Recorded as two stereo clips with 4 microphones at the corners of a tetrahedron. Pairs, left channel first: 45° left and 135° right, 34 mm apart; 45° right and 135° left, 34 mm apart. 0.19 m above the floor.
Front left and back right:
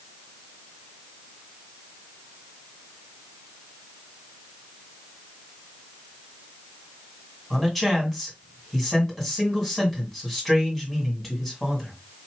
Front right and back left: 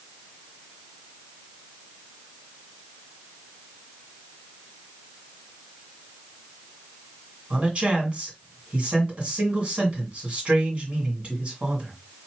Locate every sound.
7.5 s a man speaking: 130° left, 2 m